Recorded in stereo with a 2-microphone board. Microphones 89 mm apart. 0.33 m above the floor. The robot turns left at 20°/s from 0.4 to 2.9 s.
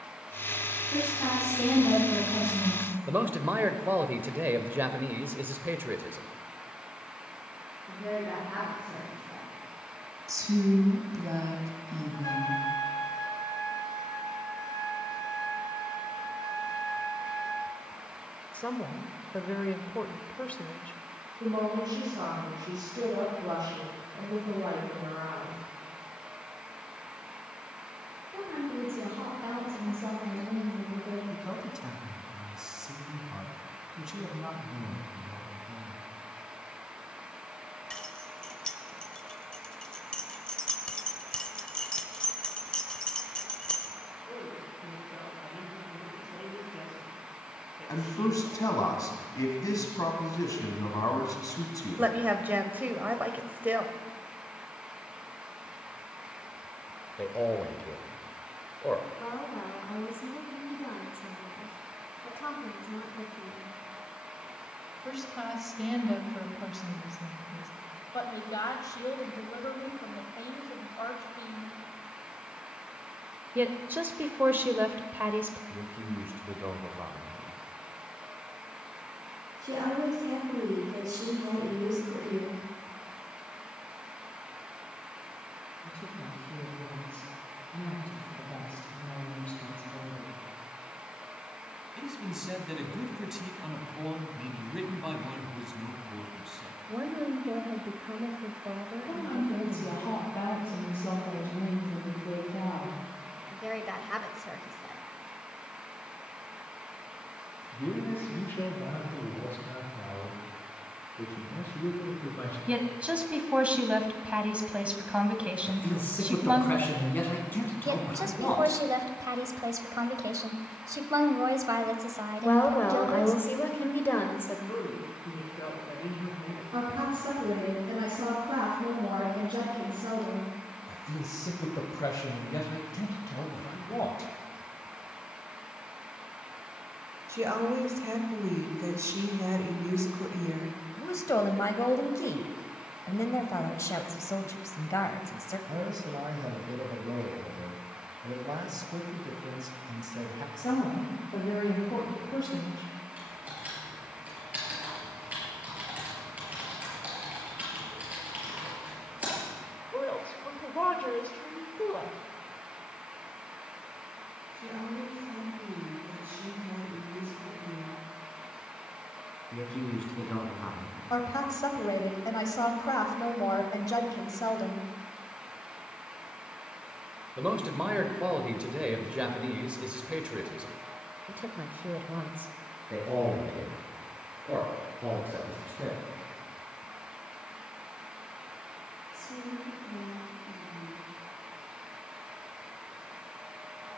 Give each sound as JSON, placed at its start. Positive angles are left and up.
{"t": 0.9, "sound": "a woman speaking", "azimuth_deg": 20, "distance_m": 8.0}
{"t": 3.1, "sound": "a man speaking", "side_deg": -25, "distance_m": 0.9}
{"t": 7.9, "sound": "a woman speaking", "side_deg": -15, "distance_m": 5.0}
{"t": 10.3, "sound": "a woman speaking", "side_deg": -45, "distance_m": 2.5}
{"t": 12.1, "sound": "a trumpet", "side_deg": 45, "distance_m": 2.5}
{"t": 18.5, "sound": "a woman speaking", "side_deg": 20, "distance_m": 0.9}
{"t": 21.4, "sound": "a woman speaking", "side_deg": -60, "distance_m": 9.0}
{"t": 28.3, "sound": "a woman speaking", "side_deg": -30, "distance_m": 8.5}
{"t": 31.3, "sound": "a man speaking", "side_deg": -5, "distance_m": 2.5}
{"t": 37.9, "sound": "keys jangling", "side_deg": 10, "distance_m": 0.8}
{"t": 44.3, "sound": "a man speaking", "side_deg": -10, "distance_m": 7.0}
{"t": 47.9, "sound": "a man speaking", "side_deg": 45, "distance_m": 2.5}
{"t": 52.0, "sound": "a woman speaking", "side_deg": -20, "distance_m": 1.3}
{"t": 57.2, "sound": "a man speaking", "side_deg": 20, "distance_m": 1.2}
{"t": 59.2, "sound": "a woman speaking", "side_deg": 25, "distance_m": 2.5}
{"t": 65.0, "sound": "a woman speaking", "side_deg": -5, "distance_m": 2.0}
{"t": 68.1, "sound": "a woman speaking", "side_deg": 50, "distance_m": 1.6}
{"t": 73.5, "sound": "a woman speaking", "side_deg": -25, "distance_m": 0.9}
{"t": 75.7, "sound": "a man speaking", "side_deg": -30, "distance_m": 1.1}
{"t": 79.6, "sound": "a woman speaking", "side_deg": -55, "distance_m": 6.0}
{"t": 85.8, "sound": "a woman speaking", "side_deg": 15, "distance_m": 6.0}
{"t": 92.0, "sound": "a man speaking", "side_deg": -5, "distance_m": 2.0}
{"t": 96.9, "sound": "a woman speaking", "side_deg": -35, "distance_m": 1.0}
{"t": 99.1, "sound": "a woman speaking", "side_deg": 30, "distance_m": 8.5}
{"t": 103.5, "sound": "a woman speaking", "side_deg": 0, "distance_m": 1.2}
{"t": 107.7, "sound": "a man speaking", "side_deg": 30, "distance_m": 5.0}
{"t": 112.7, "sound": "a woman speaking", "side_deg": -15, "distance_m": 1.6}
{"t": 115.7, "sound": "a man speaking", "side_deg": 25, "distance_m": 3.0}
{"t": 117.8, "sound": "a woman speaking", "side_deg": -45, "distance_m": 1.3}
{"t": 122.5, "sound": "a woman speaking", "side_deg": 25, "distance_m": 1.5}
{"t": 124.7, "sound": "a man speaking", "side_deg": 50, "distance_m": 3.5}
{"t": 126.7, "sound": "a woman speaking", "side_deg": -75, "distance_m": 3.5}
{"t": 130.9, "sound": "a man speaking", "side_deg": 45, "distance_m": 1.5}
{"t": 137.3, "sound": "a woman speaking", "side_deg": -35, "distance_m": 1.7}
{"t": 141.0, "sound": "a woman speaking", "side_deg": 40, "distance_m": 1.3}
{"t": 145.7, "sound": "a man speaking", "side_deg": -55, "distance_m": 1.9}
{"t": 150.6, "sound": "a woman speaking", "side_deg": 60, "distance_m": 7.0}
{"t": 153.2, "sound": "typing on a keyboard", "side_deg": -20, "distance_m": 5.0}
{"t": 159.9, "sound": "a woman speaking", "side_deg": 20, "distance_m": 1.1}
{"t": 164.5, "sound": "a woman speaking", "side_deg": -25, "distance_m": 7.0}
{"t": 169.5, "sound": "a man speaking", "side_deg": 10, "distance_m": 2.5}
{"t": 171.1, "sound": "a woman speaking", "side_deg": 50, "distance_m": 1.6}
{"t": 177.4, "sound": "a man speaking", "side_deg": -15, "distance_m": 1.5}
{"t": 181.3, "sound": "a woman speaking", "side_deg": -25, "distance_m": 0.9}
{"t": 182.9, "sound": "a man speaking", "side_deg": -25, "distance_m": 3.5}
{"t": 189.1, "sound": "a woman speaking", "side_deg": 55, "distance_m": 6.5}